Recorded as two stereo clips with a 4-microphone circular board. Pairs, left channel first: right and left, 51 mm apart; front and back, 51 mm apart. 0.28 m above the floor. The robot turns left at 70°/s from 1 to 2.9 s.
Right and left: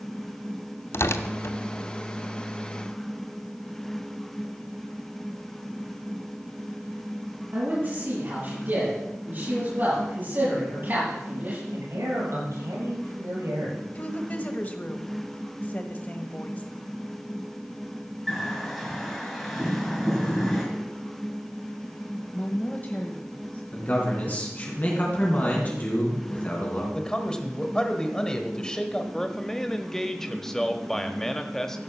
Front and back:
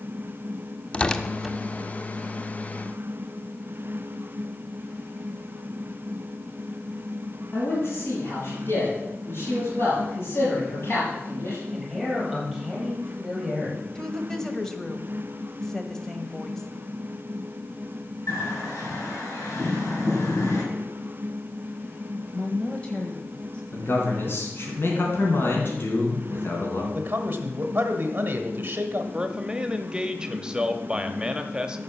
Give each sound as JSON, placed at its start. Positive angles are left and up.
{"t": 0.9, "sound": "tearing paper", "azimuth_deg": -70, "distance_m": 0.7}
{"t": 7.5, "sound": "a man speaking", "azimuth_deg": 50, "distance_m": 6.0}
{"t": 11.7, "sound": "a man speaking", "azimuth_deg": 85, "distance_m": 6.0}
{"t": 13.9, "sound": "a woman speaking", "azimuth_deg": -75, "distance_m": 1.4}
{"t": 18.3, "sound": "a bird", "azimuth_deg": -5, "distance_m": 4.5}
{"t": 22.3, "sound": "a woman speaking", "azimuth_deg": -55, "distance_m": 1.0}
{"t": 23.7, "sound": "a man speaking", "azimuth_deg": -40, "distance_m": 3.0}
{"t": 26.9, "sound": "a man speaking", "azimuth_deg": -150, "distance_m": 1.3}
{"t": 29.1, "sound": "a man speaking", "azimuth_deg": -155, "distance_m": 0.9}